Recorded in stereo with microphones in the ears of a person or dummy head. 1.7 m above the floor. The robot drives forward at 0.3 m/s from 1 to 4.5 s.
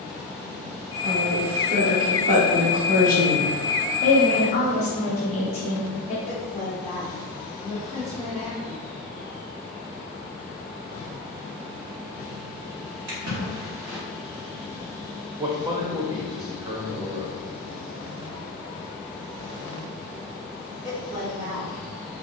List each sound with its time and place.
1.0 s a woman speaking: 50° right (ahead or behind), 1.7 m; by 3.5 s 35° right (ahead or behind), 2 m
4.0 s a woman speaking: 40° left (ahead or behind), 0.8 m; by 6.2 s 35° left (ahead or behind), 0.9 m
6.2 s a woman speaking: 30° right (ahead or behind), 2.0 m
13.1 s a splash: 60° right (ahead or behind), 1.5 m
15.4 s a man speaking: 20° right (ahead or behind), 0.7 m
20.8 s a woman speaking: 20° right (ahead or behind), 1.2 m